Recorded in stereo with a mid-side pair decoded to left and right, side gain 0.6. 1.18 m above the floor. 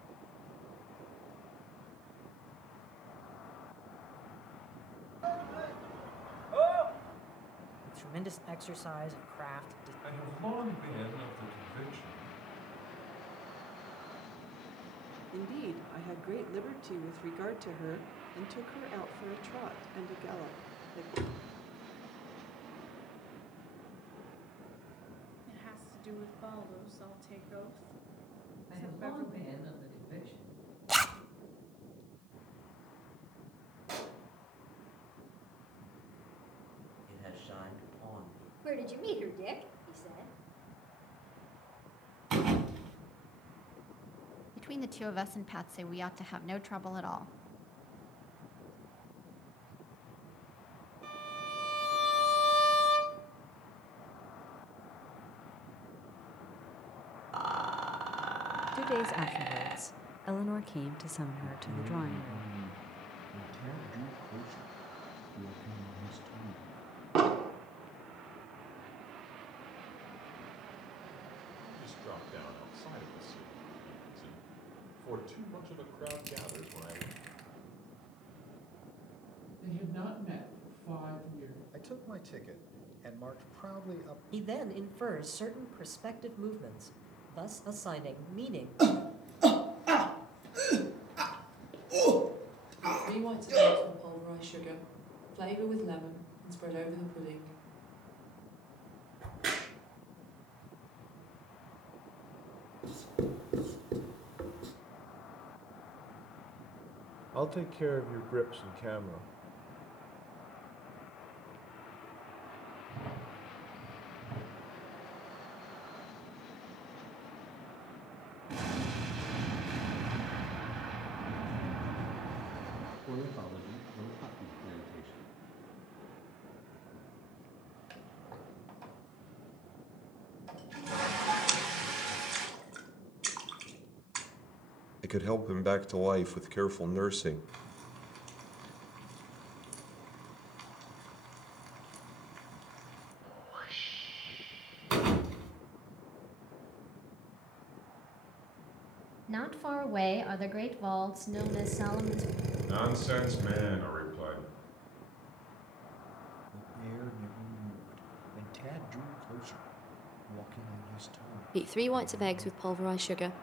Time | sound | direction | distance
5.2 | a shout | 60° right | 0.8 m
7.9 | a man speaking | 20° right | 0.8 m
10.0 | a man speaking | 60° right | 3.5 m
15.3 | a woman speaking | 55° right | 1.0 m
21.1 | a door slam | 60° right | 1.6 m
25.5 | a woman speaking | 45° right | 2.5 m
28.7 | a man speaking | 60° right | 5 m
30.9 | a zipper | 15° right | 0.8 m
33.9 | a pop | 65° right | 2.5 m
37.1 | a man speaking | 70° right | 5 m
38.6 | a woman speaking | 70° right | 2 m
42.3 | a thud | 55° right | 3.5 m
44.6 | a woman speaking | 10° left | 0.6 m
51.0 | a violin | 55° right | 3.5 m
57.3 | a rattle | 65° right | 3.5 m
58.8 | a woman speaking | 10° left | 0.5 m
61.4 | a man speaking | 35° right | 1.3 m
67.2 | an explosion | 60° right | 1.1 m
71.6 | a man speaking | 50° right | 5 m
76.1 | crushing | 50° right | 2 m
79.6 | a woman speaking | 55° right | 6.5 m
81.7 | a man speaking | 40° right | 1.2 m
84.3 | a man speaking | 45° right | 1.4 m
88.8 | a shout | 45° right | 3 m
92.8 | a woman speaking | 60° right | 2.5 m
99.2 | a crack | 50° right | 4 m
102.8 | writing | 70° right | 3 m
107.3 | a man speaking | 30° right | 0.8 m
112.9 | a crack | 50° right | 2.5 m
118.5 | an explosion | 50° right | 2.0 m
123.1 | a man speaking | 40° right | 1.5 m
127.9 | a toilet flushing | 60° right | 4.5 m
131.5 | a splash | 45° right | 2 m
135.0 | a man speaking | 20° right | 0.7 m
137.5 | frying | 50° right | 2.5 m
143.2 | a whoosh | 40° right | 2.0 m
144.9 | a thud | 65° right | 3 m
149.3 | a woman speaking | 30° right | 1.1 m
151.3 | a drill | 45° right | 2.5 m
152.7 | a man speaking | 65° right | 4 m
156.5 | a man speaking | 40° right | 1.4 m
161.5 | a woman speaking | 5° right | 0.5 m